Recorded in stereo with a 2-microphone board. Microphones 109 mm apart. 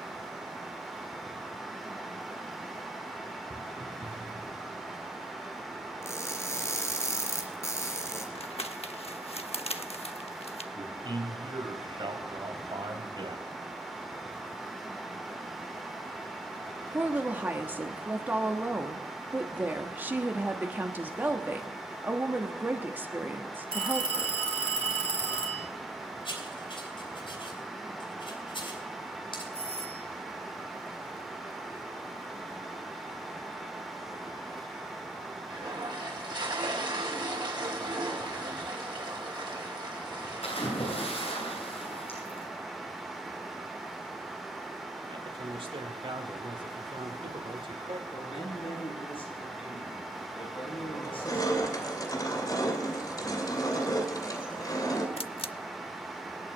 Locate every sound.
3.5 s footsteps: 25° right (ahead or behind), 2.5 m; by 4.5 s 45° right (ahead or behind), 2.5 m
6.0 s crushing: 25° left (ahead or behind), 3.5 m
8.3 s crumpling: 65° left (ahead or behind), 0.8 m
10.8 s a man speaking: 45° right (ahead or behind), 3 m
16.9 s a woman speaking: 15° right (ahead or behind), 1.1 m
23.7 s a phone ringing: 50° right (ahead or behind), 1.9 m
26.2 s writing: 50° left (ahead or behind), 3 m
29.5 s a doorbell: 75° right (ahead or behind), 7 m
35.5 s a toilet flushing: 45° right (ahead or behind), 3.5 m
40.4 s a splash: 60° left (ahead or behind), 6.5 m
45.1 s a man speaking: 55° right (ahead or behind), 2 m
48.1 s a man speaking: 55° left (ahead or behind), 6.5 m
50.9 s crushing: 35° left (ahead or behind), 2.5 m
55.2 s a camera shutter: 55° left (ahead or behind), 0.7 m